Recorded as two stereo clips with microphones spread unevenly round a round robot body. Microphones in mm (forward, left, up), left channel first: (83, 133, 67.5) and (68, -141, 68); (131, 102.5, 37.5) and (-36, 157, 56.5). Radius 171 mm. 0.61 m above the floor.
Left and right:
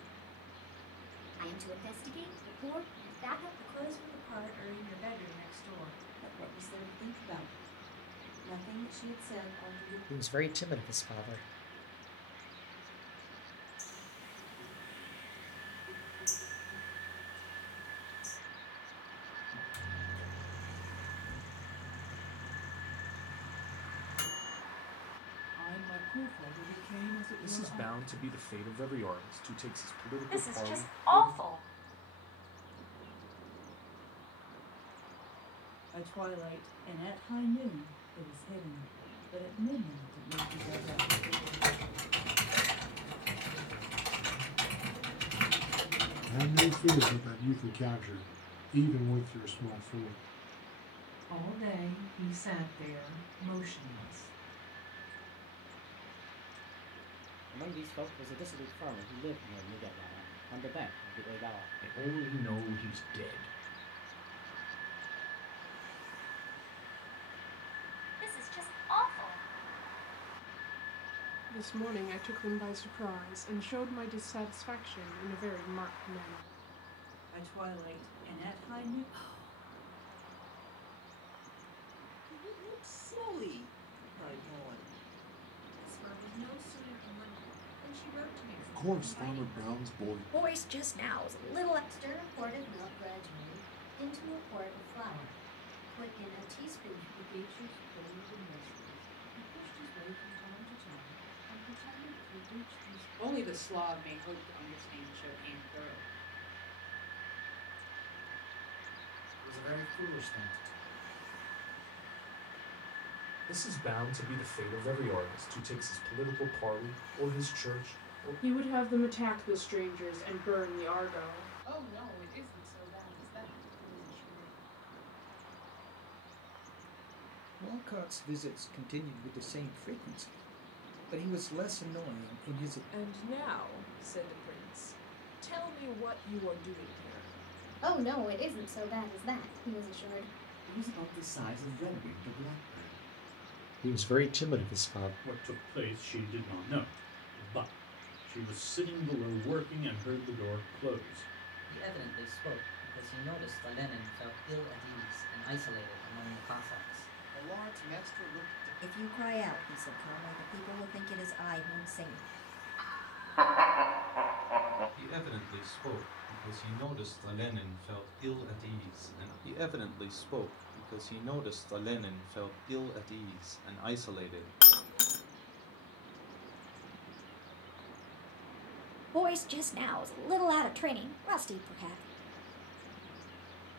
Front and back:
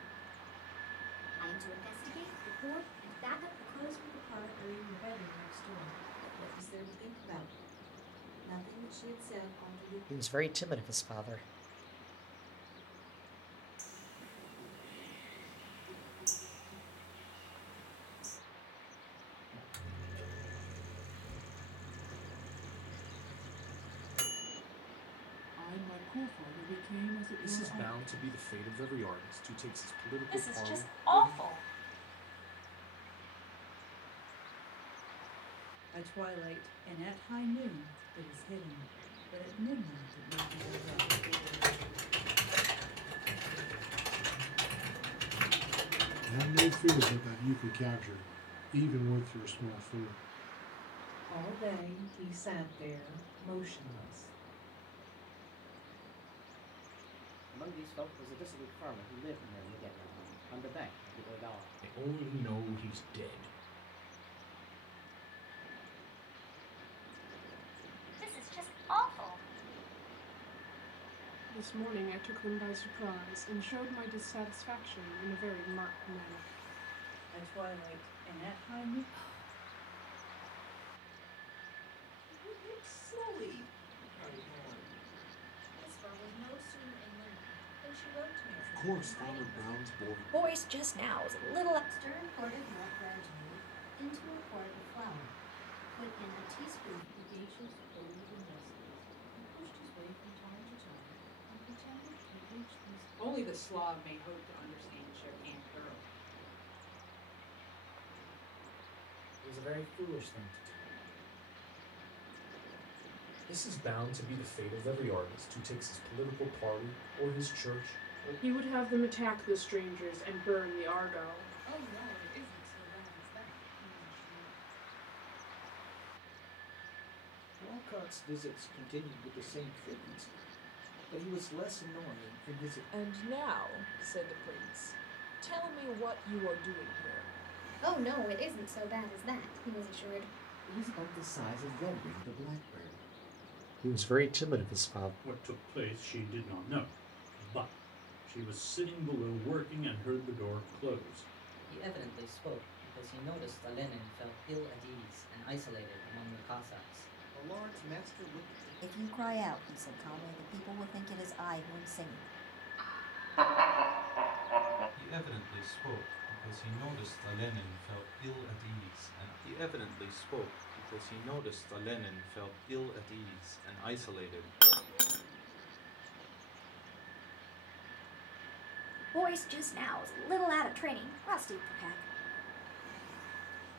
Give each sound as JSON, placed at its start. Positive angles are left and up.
{"t": 1.4, "sound": "a woman speaking", "azimuth_deg": -50, "distance_m": 1.1}
{"t": 3.6, "sound": "a woman speaking", "azimuth_deg": -155, "distance_m": 3.0}
{"t": 6.2, "sound": "a woman speaking", "azimuth_deg": 175, "distance_m": 1.4}
{"t": 10.1, "sound": "a man speaking", "azimuth_deg": 65, "distance_m": 0.6}
{"t": 13.8, "sound": "a bird", "azimuth_deg": 165, "distance_m": 2.0}
{"t": 19.5, "sound": "a microwave", "azimuth_deg": 135, "distance_m": 0.9}
{"t": 25.6, "sound": "a woman speaking", "azimuth_deg": 110, "distance_m": 0.9}
{"t": 27.4, "sound": "a man speaking", "azimuth_deg": -175, "distance_m": 0.6}
{"t": 30.3, "sound": "a woman speaking", "azimuth_deg": 10, "distance_m": 1.1}
{"t": 35.9, "sound": "a woman speaking", "azimuth_deg": 155, "distance_m": 0.9}
{"t": 40.3, "sound": "typing on a keyboard", "azimuth_deg": -150, "distance_m": 1.5}
{"t": 46.3, "sound": "a man speaking", "azimuth_deg": 135, "distance_m": 1.2}
{"t": 51.3, "sound": "a woman speaking", "azimuth_deg": -115, "distance_m": 1.5}
{"t": 57.5, "sound": "a man speaking", "azimuth_deg": -110, "distance_m": 0.5}
{"t": 61.8, "sound": "a man speaking", "azimuth_deg": 165, "distance_m": 0.8}
{"t": 68.2, "sound": "a woman speaking", "azimuth_deg": 75, "distance_m": 0.9}
{"t": 71.5, "sound": "a woman speaking", "azimuth_deg": 175, "distance_m": 0.6}
{"t": 77.3, "sound": "a woman speaking", "azimuth_deg": -115, "distance_m": 1.6}
{"t": 79.1, "sound": "whispering", "azimuth_deg": -120, "distance_m": 1.9}
{"t": 82.3, "sound": "a woman speaking", "azimuth_deg": -30, "distance_m": 1.2}
{"t": 85.8, "sound": "a woman speaking", "azimuth_deg": -105, "distance_m": 2.0}
{"t": 88.6, "sound": "a man speaking", "azimuth_deg": -25, "distance_m": 0.8}
{"t": 90.3, "sound": "a woman speaking", "azimuth_deg": 110, "distance_m": 0.7}
{"t": 91.9, "sound": "a woman speaking", "azimuth_deg": -155, "distance_m": 2.5}
{"t": 97.2, "sound": "a woman speaking", "azimuth_deg": 165, "distance_m": 1.5}
{"t": 103.2, "sound": "a woman speaking", "azimuth_deg": -45, "distance_m": 1.6}
{"t": 109.4, "sound": "a man speaking", "azimuth_deg": -125, "distance_m": 2.0}
{"t": 113.5, "sound": "a man speaking", "azimuth_deg": -155, "distance_m": 2.5}
{"t": 118.4, "sound": "a woman speaking", "azimuth_deg": 150, "distance_m": 1.0}
{"t": 121.7, "sound": "a woman speaking", "azimuth_deg": -155, "distance_m": 2.5}
{"t": 127.6, "sound": "a man speaking", "azimuth_deg": -50, "distance_m": 0.7}
{"t": 132.9, "sound": "a woman speaking", "azimuth_deg": 105, "distance_m": 0.6}
{"t": 137.8, "sound": "a woman speaking", "azimuth_deg": 155, "distance_m": 1.1}
{"t": 140.7, "sound": "a man speaking", "azimuth_deg": -145, "distance_m": 1.1}
{"t": 143.8, "sound": "a man speaking", "azimuth_deg": 85, "distance_m": 0.5}
{"t": 145.2, "sound": "a man speaking", "azimuth_deg": -135, "distance_m": 1.9}
{"t": 151.7, "sound": "a man speaking", "azimuth_deg": -145, "distance_m": 1.9}
{"t": 157.3, "sound": "a man speaking", "azimuth_deg": -145, "distance_m": 0.9}
{"t": 158.8, "sound": "a woman speaking", "azimuth_deg": 95, "distance_m": 0.9}
{"t": 162.8, "sound": "laughter", "azimuth_deg": -170, "distance_m": 0.6}
{"t": 165.0, "sound": "a man speaking", "azimuth_deg": -150, "distance_m": 2.5}
{"t": 169.4, "sound": "a man speaking", "azimuth_deg": -40, "distance_m": 0.7}
{"t": 174.6, "sound": "breaking glass", "azimuth_deg": 65, "distance_m": 0.6}
{"t": 179.1, "sound": "a woman speaking", "azimuth_deg": -55, "distance_m": 0.8}